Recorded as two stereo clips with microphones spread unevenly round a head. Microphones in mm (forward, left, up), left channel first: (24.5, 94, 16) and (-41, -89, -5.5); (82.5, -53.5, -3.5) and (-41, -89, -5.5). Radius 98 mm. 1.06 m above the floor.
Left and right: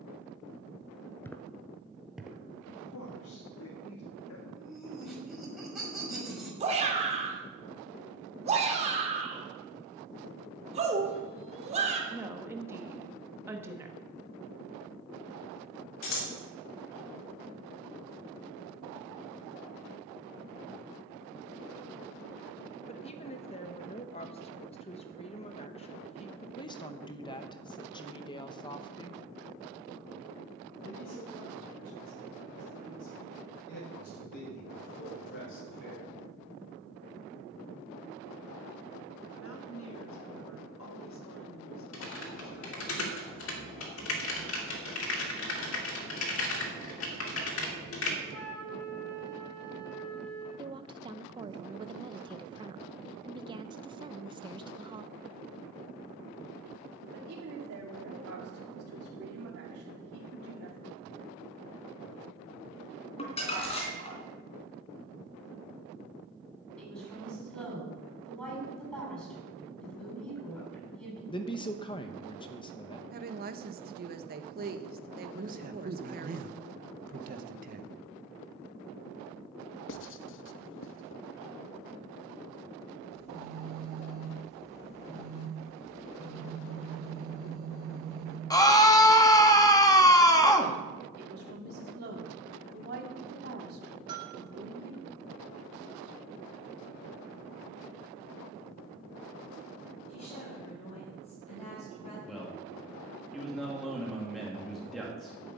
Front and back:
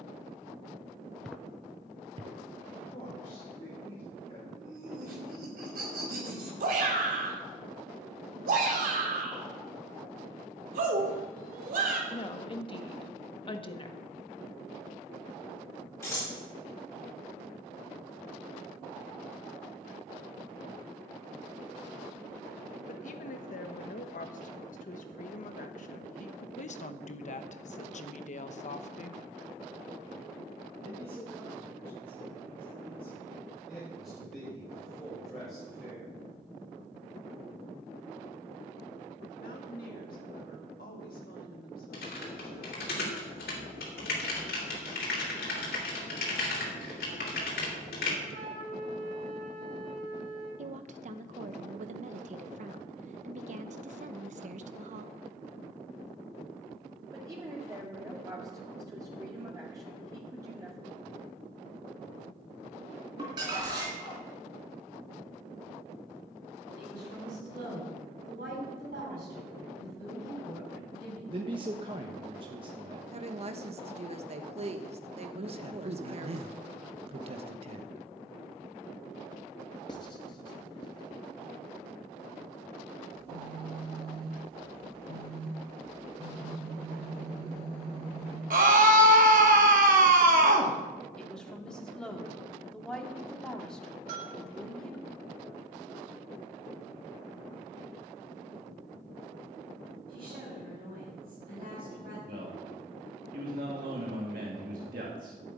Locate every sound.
1.2 s footsteps: 85° left, 1.0 m; by 2.4 s 160° left, 1.7 m
2.7 s a man speaking: 85° left, 2 m
4.5 s laughter: 160° left, 5.5 m
6.6 s a shout: 170° right, 3.5 m
12.1 s a woman speaking: 35° right, 1.5 m
16.0 s scissors: 95° left, 4 m
22.9 s a woman speaking: 10° left, 1.1 m
26.6 s a woman speaking: straight ahead, 1.0 m
30.8 s a man speaking: 115° left, 7 m
33.7 s a man speaking: 105° left, 5.5 m
39.4 s a woman speaking: 45° left, 2.5 m
41.9 s typing on a keyboard: 45° left, 2.5 m
48.2 s a flute: 145° left, 5.5 m
50.6 s a woman speaking: 170° right, 0.8 m
57.1 s a woman speaking: 100° right, 2 m
63.2 s crumpling: 130° left, 3 m
66.8 s a woman speaking: 150° left, 8 m
71.3 s a man speaking: 135° left, 1.1 m
73.1 s a woman speaking: 135° right, 1.3 m
75.3 s a man speaking: 140° right, 1.2 m
79.9 s writing: 80° left, 0.6 m
83.1 s a phone buzzing: 130° left, 2.5 m
88.5 s a scream: 145° left, 1.4 m
91.2 s a woman speaking: 70° right, 2 m
94.1 s a bell: 175° right, 3.5 m
100.1 s a woman speaking: 130° left, 6 m
102.3 s a man speaking: 160° left, 2.5 m